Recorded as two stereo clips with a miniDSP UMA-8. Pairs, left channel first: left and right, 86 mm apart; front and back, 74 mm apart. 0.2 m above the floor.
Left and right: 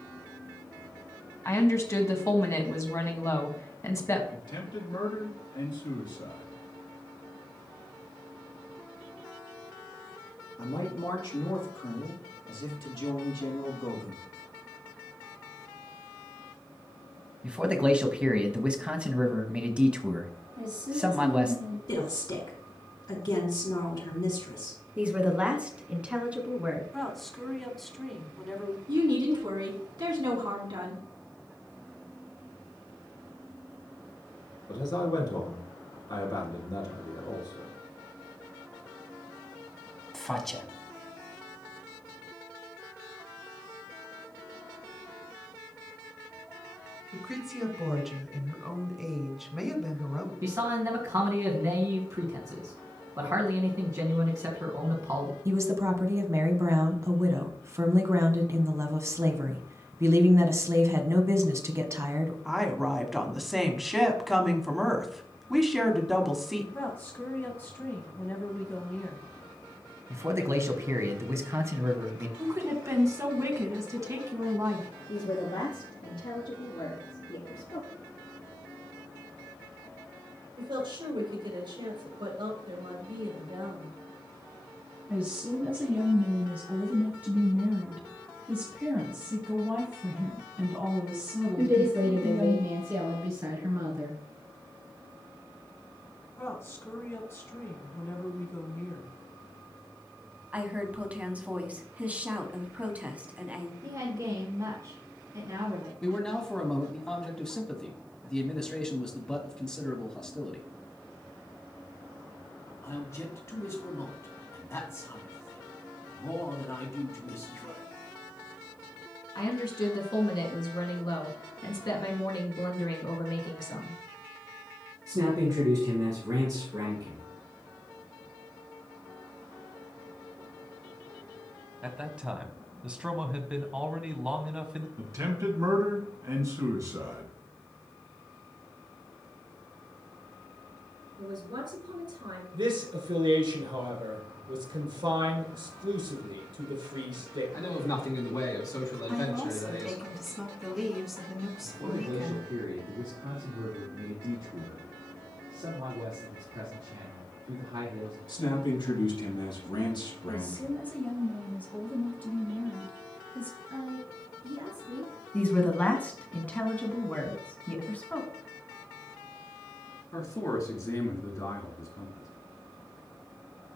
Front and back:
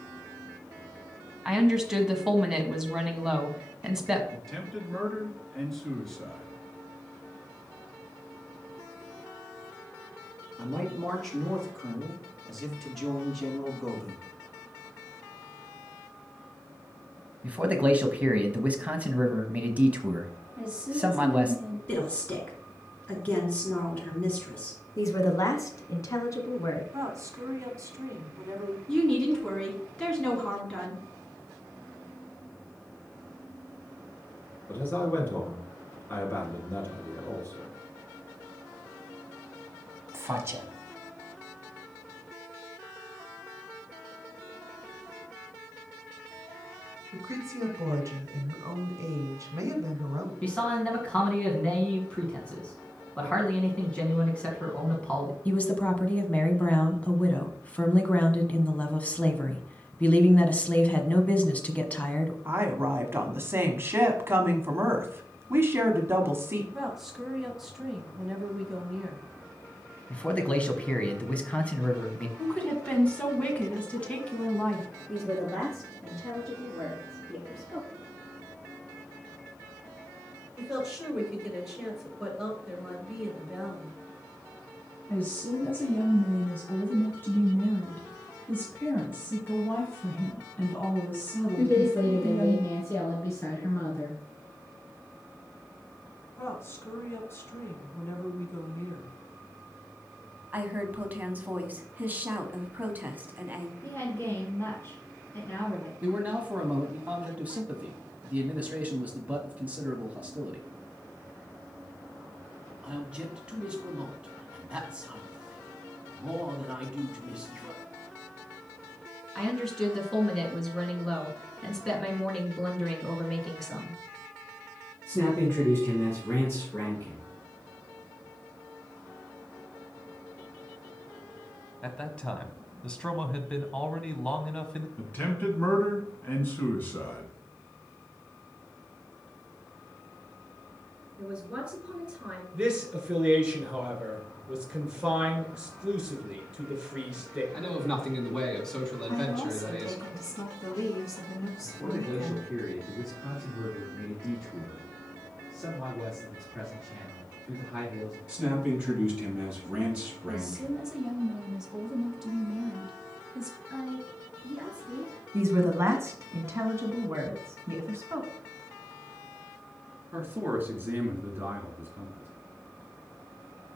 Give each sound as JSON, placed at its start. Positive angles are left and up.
{"t": 1.4, "sound": "a woman speaking", "azimuth_deg": 105, "distance_m": 1.4}
{"t": 4.3, "sound": "a man speaking", "azimuth_deg": 85, "distance_m": 3.0}
{"t": 10.6, "sound": "a man speaking", "azimuth_deg": 85, "distance_m": 3.5}
{"t": 17.4, "sound": "a man speaking", "azimuth_deg": -145, "distance_m": 1.0}
{"t": 20.6, "sound": "a woman speaking", "azimuth_deg": -100, "distance_m": 3.5}
{"t": 21.9, "sound": "a woman speaking", "azimuth_deg": 70, "distance_m": 3.5}
{"t": 25.0, "sound": "a woman speaking", "azimuth_deg": -20, "distance_m": 1.6}
{"t": 26.9, "sound": "a woman speaking", "azimuth_deg": 175, "distance_m": 1.3}
{"t": 28.9, "sound": "a woman speaking", "azimuth_deg": -75, "distance_m": 3.5}
{"t": 34.7, "sound": "a man speaking", "azimuth_deg": 60, "distance_m": 3.0}
{"t": 40.1, "sound": "a man speaking", "azimuth_deg": 175, "distance_m": 1.2}
{"t": 47.1, "sound": "a woman speaking", "azimuth_deg": -175, "distance_m": 1.4}
{"t": 50.4, "sound": "a man speaking", "azimuth_deg": -65, "distance_m": 1.8}
{"t": 55.5, "sound": "a woman speaking", "azimuth_deg": -60, "distance_m": 1.2}
{"t": 62.5, "sound": "a woman speaking", "azimuth_deg": -175, "distance_m": 1.3}
{"t": 66.7, "sound": "a woman speaking", "azimuth_deg": 105, "distance_m": 1.1}
{"t": 70.1, "sound": "a man speaking", "azimuth_deg": -60, "distance_m": 1.2}
{"t": 72.4, "sound": "a woman speaking", "azimuth_deg": -60, "distance_m": 1.9}
{"t": 75.1, "sound": "a woman speaking", "azimuth_deg": 85, "distance_m": 4.0}
{"t": 80.6, "sound": "a woman speaking", "azimuth_deg": -95, "distance_m": 4.0}
{"t": 85.1, "sound": "a woman speaking", "azimuth_deg": -35, "distance_m": 1.5}
{"t": 91.6, "sound": "a woman speaking", "azimuth_deg": -45, "distance_m": 2.5}
{"t": 96.4, "sound": "a woman speaking", "azimuth_deg": 40, "distance_m": 1.7}
{"t": 100.5, "sound": "a woman speaking", "azimuth_deg": -145, "distance_m": 1.3}
{"t": 103.8, "sound": "a woman speaking", "azimuth_deg": -50, "distance_m": 3.0}
{"t": 106.0, "sound": "a man speaking", "azimuth_deg": 160, "distance_m": 1.2}
{"t": 112.8, "sound": "a man speaking", "azimuth_deg": 115, "distance_m": 1.9}
{"t": 119.3, "sound": "a woman speaking", "azimuth_deg": 85, "distance_m": 2.5}
{"t": 125.1, "sound": "a man speaking", "azimuth_deg": -55, "distance_m": 3.5}
{"t": 131.8, "sound": "a man speaking", "azimuth_deg": -45, "distance_m": 1.0}
{"t": 135.0, "sound": "a man speaking", "azimuth_deg": -55, "distance_m": 2.5}
{"t": 141.2, "sound": "a man speaking", "azimuth_deg": -100, "distance_m": 4.0}
{"t": 142.5, "sound": "a man speaking", "azimuth_deg": -105, "distance_m": 2.5}
{"t": 147.5, "sound": "a man speaking", "azimuth_deg": 80, "distance_m": 2.5}
{"t": 149.1, "sound": "a woman speaking", "azimuth_deg": -5, "distance_m": 2.5}
{"t": 151.6, "sound": "a man speaking", "azimuth_deg": -85, "distance_m": 3.0}
{"t": 158.3, "sound": "a man speaking", "azimuth_deg": 100, "distance_m": 4.5}
{"t": 160.3, "sound": "a woman speaking", "azimuth_deg": 115, "distance_m": 1.1}
{"t": 163.7, "sound": "a woman speaking", "azimuth_deg": -105, "distance_m": 4.0}
{"t": 165.3, "sound": "a woman speaking", "azimuth_deg": 150, "distance_m": 2.0}
{"t": 170.1, "sound": "a man speaking", "azimuth_deg": 125, "distance_m": 2.5}